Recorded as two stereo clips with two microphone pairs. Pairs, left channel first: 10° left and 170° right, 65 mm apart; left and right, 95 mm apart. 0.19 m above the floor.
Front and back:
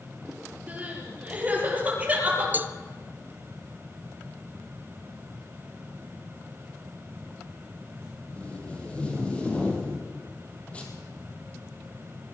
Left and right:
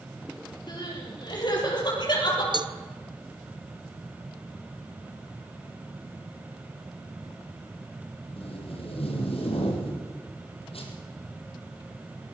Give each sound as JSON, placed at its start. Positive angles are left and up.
{"t": 0.7, "sound": "crying", "azimuth_deg": 125, "distance_m": 5.5}
{"t": 2.5, "sound": "a cowbell", "azimuth_deg": -110, "distance_m": 0.8}
{"t": 8.4, "sound": "tape being pulled", "azimuth_deg": 85, "distance_m": 5.0}